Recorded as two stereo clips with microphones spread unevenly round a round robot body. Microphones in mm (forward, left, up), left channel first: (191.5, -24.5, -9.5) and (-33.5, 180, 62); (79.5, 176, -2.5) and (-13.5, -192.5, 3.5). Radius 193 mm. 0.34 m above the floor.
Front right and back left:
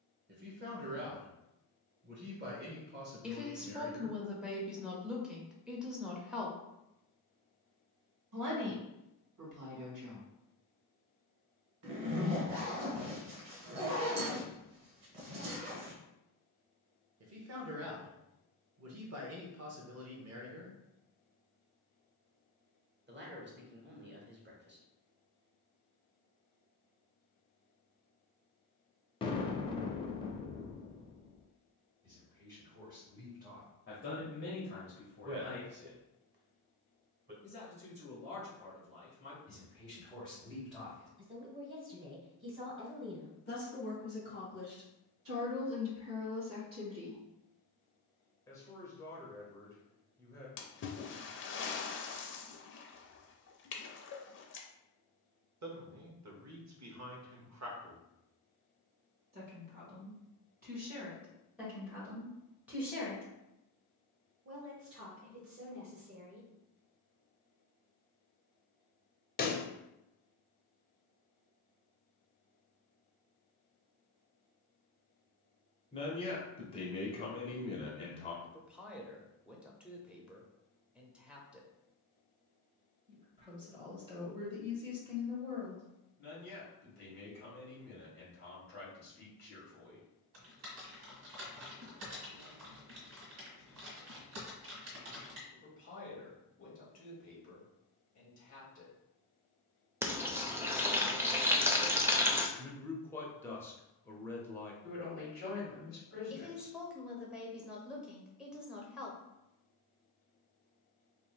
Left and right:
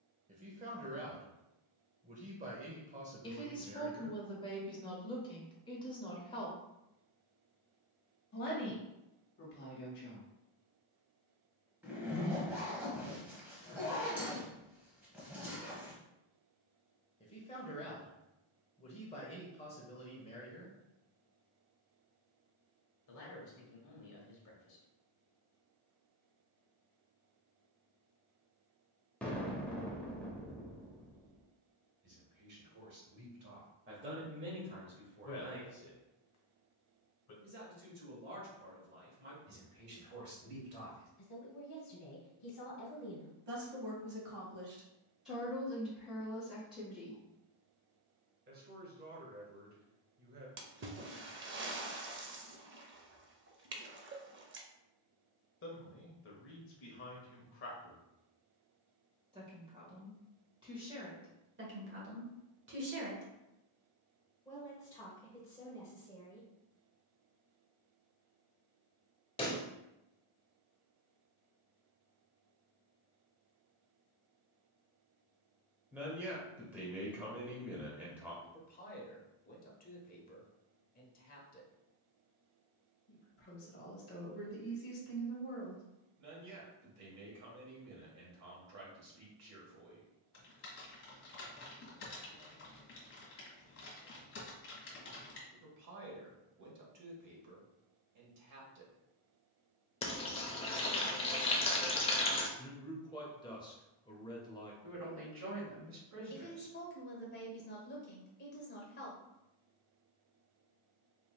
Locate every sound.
0.3 s a man speaking: 165° right, 1.0 m
3.2 s a woman speaking: 20° left, 0.9 m
8.3 s a woman speaking: 130° left, 1.8 m
11.8 s a zipper: 170° left, 0.8 m
17.2 s a man speaking: 135° left, 0.9 m
23.1 s a man speaking: 80° left, 1.4 m
29.2 s an explosion: 10° right, 0.7 m
32.0 s a man speaking: 135° right, 1.7 m
33.9 s a man speaking: 50° right, 1.1 m
35.2 s a man speaking: 75° left, 1.7 m
37.4 s a man speaking: 150° right, 1.4 m
39.5 s a man speaking: 120° right, 1.9 m
41.2 s a woman speaking: 85° left, 1.9 m
43.5 s a woman speaking: 90° right, 1.8 m
45.2 s a woman speaking: 165° left, 1.5 m
48.5 s a man speaking: 75° right, 0.9 m
50.6 s a splash: 50° right, 0.6 m
55.6 s a man speaking: 115° left, 1.1 m
59.3 s a woman speaking: 170° right, 1.4 m
61.6 s a woman speaking: 115° right, 1.2 m
64.5 s a woman speaking: 145° left, 1.0 m
69.4 s a pop: straight ahead, 0.8 m
75.9 s a man speaking: 20° right, 1.0 m
78.4 s a man speaking: 30° left, 0.9 m
83.1 s a woman speaking: 45° left, 1.5 m
86.2 s a man speaking: 70° right, 1.6 m
90.3 s typing on a keyboard: 135° left, 1.7 m
95.5 s a man speaking: 85° right, 1.2 m
100.0 s frying: 30° left, 0.5 m
102.6 s a man speaking: 10° left, 0.9 m
104.8 s a woman speaking: 75° right, 1.8 m
106.3 s a woman speaking: 35° left, 1.2 m